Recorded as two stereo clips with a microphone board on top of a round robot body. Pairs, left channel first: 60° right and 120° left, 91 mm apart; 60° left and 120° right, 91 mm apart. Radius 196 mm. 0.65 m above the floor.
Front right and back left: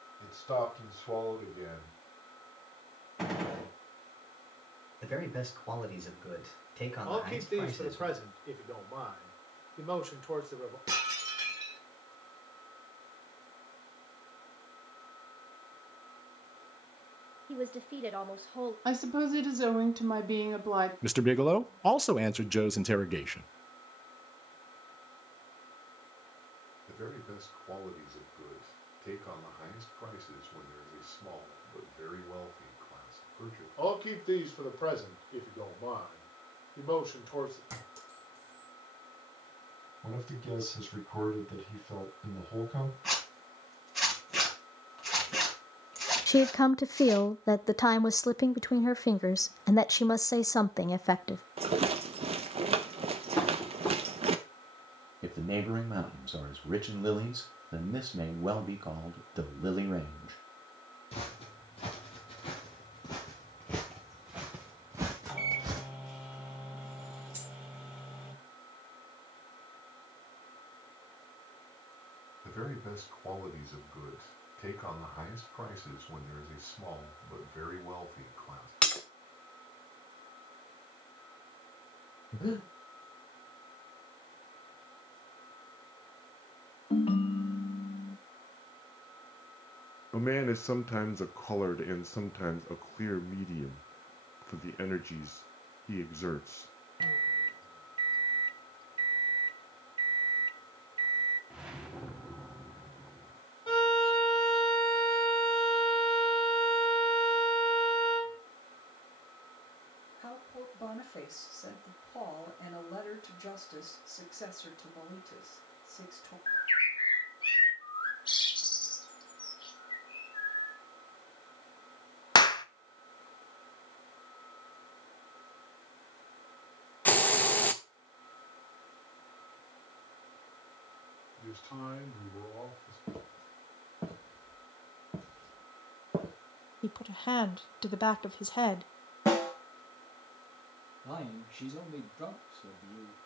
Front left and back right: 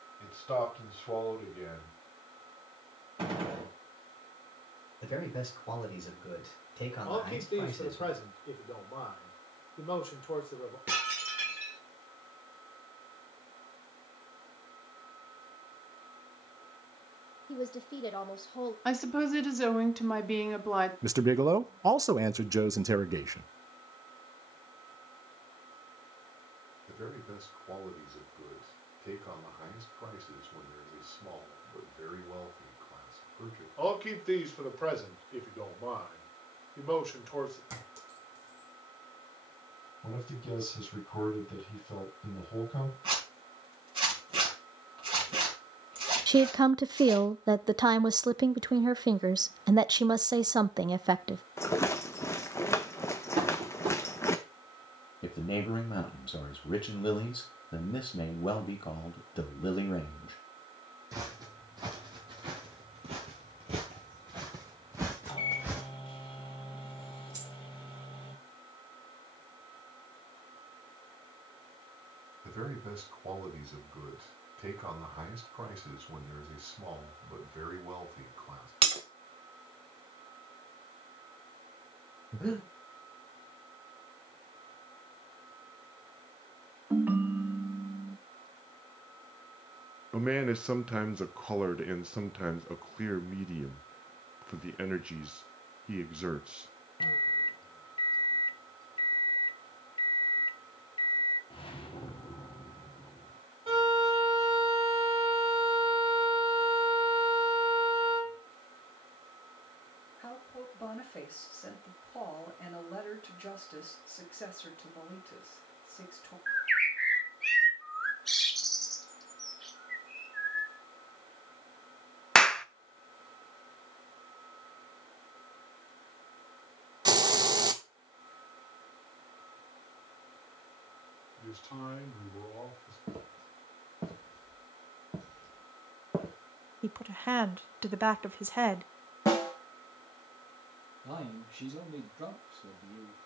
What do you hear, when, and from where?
0.2 s a man speaking: 10° right, 5.5 m
3.2 s a gunshot: 150° right, 3 m
5.0 s a man speaking: 25° left, 4.5 m
7.0 s a man speaking: 40° left, 2.5 m
10.9 s dishes clattering: 170° left, 2 m
17.5 s a woman speaking: 55° left, 1.5 m
18.9 s a woman speaking: 155° left, 1.6 m
21.0 s a man speaking: 150° right, 0.6 m
26.9 s a man speaking: 165° right, 4 m
33.8 s a man speaking: 25° right, 3 m
37.7 s a clink: 175° right, 3.5 m
40.0 s a man speaking: 20° left, 7 m
43.0 s a zipper: 150° right, 4 m
46.3 s a woman speaking: 100° right, 0.6 m
51.6 s a rattle: 125° left, 0.7 m
53.4 s tapping: 130° right, 5 m
55.2 s a man speaking: 75° left, 1.8 m
61.1 s footsteps: 65° right, 1.6 m; by 65.9 s 170° left, 1.5 m
65.2 s a microwave: 40° left, 2.5 m
67.3 s a dropped coin: 170° right, 3 m
72.4 s a man speaking: 125° right, 4.5 m
78.8 s breaking glass: 140° right, 0.8 m
82.3 s breathing: 20° right, 1.7 m
86.9 s a ringtone: 50° right, 0.6 m
90.1 s a man speaking: 55° right, 1.0 m
97.0 s a microwave: 90° left, 0.5 m
101.5 s a whoosh: 40° left, 1.6 m
103.7 s a violin: 95° right, 3 m
110.2 s a woman speaking: 10° right, 4 m
116.5 s a bird: 25° right, 1.2 m
122.3 s a clap: 20° right, 0.7 m
127.0 s a hiss: 125° right, 1.0 m
131.4 s a man speaking: 10° left, 4 m
133.1 s footsteps: 160° right, 2.5 m; by 136.3 s 155° left, 0.9 m
136.8 s a woman speaking: 55° right, 0.8 m
139.2 s a snare drum: straight ahead, 4 m
141.0 s a man speaking: 140° right, 4 m